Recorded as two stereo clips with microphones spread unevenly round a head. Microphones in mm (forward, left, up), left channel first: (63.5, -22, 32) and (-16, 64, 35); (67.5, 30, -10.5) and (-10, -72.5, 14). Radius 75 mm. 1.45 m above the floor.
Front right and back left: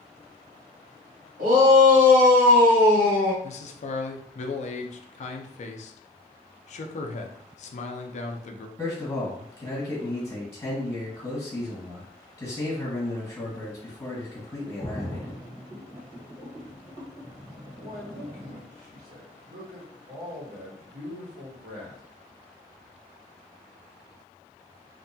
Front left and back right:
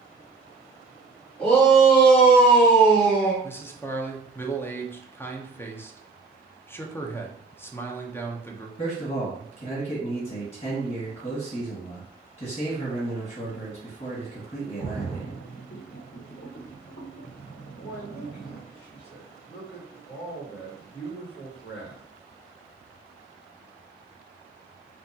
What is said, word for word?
Oh! Missus Farley, middle-aged, kind-faced, shook her head, smiling down at the group. First of all, Connecticut needs a ten-year closed-season law to save her remnant of shorebirds before it is completely annihilated. Why, look at it, she said. Look at all that beautiful grass.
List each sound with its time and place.
1.4 s a shout: 125° left, 1.4 m
3.4 s a man speaking: 20° right, 0.5 m
8.8 s a man speaking: 25° left, 1.4 m
14.8 s a splash: 70° left, 1.1 m
17.8 s a man speaking: 110° left, 1.3 m